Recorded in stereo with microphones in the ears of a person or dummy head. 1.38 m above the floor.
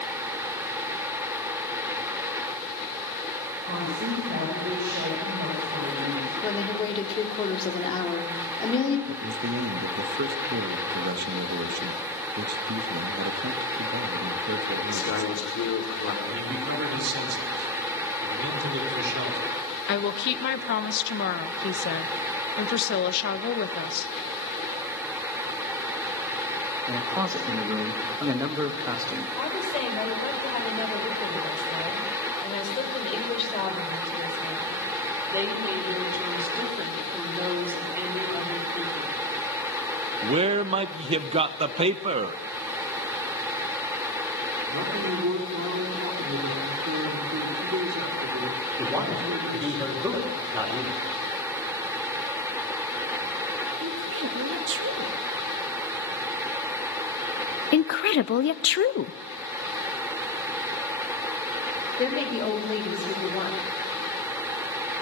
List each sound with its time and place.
3.6 s a woman speaking: 50° right (ahead or behind), 6.5 m
6.4 s a woman speaking: 30° left (ahead or behind), 3.5 m
9.1 s a man speaking: 55° right (ahead or behind), 1.6 m
14.9 s a man speaking: 75° left (ahead or behind), 5 m
16.2 s a man speaking: 55° right (ahead or behind), 4.5 m
19.9 s a woman speaking: 55° left (ahead or behind), 1.3 m
26.9 s a man speaking: 20° right (ahead or behind), 1.9 m
29.4 s a woman speaking: 35° left (ahead or behind), 5 m
35.3 s a woman speaking: 10° right (ahead or behind), 4 m
40.2 s a man speaking: 35° right (ahead or behind), 0.7 m
44.7 s a man speaking: 65° right (ahead or behind), 4.5 m
48.8 s a man speaking: 15° right (ahead or behind), 4 m
53.8 s a woman speaking: 65° right (ahead or behind), 2 m
57.7 s a woman speaking: 50° left (ahead or behind), 0.6 m
62.0 s a woman speaking: 20° left (ahead or behind), 3 m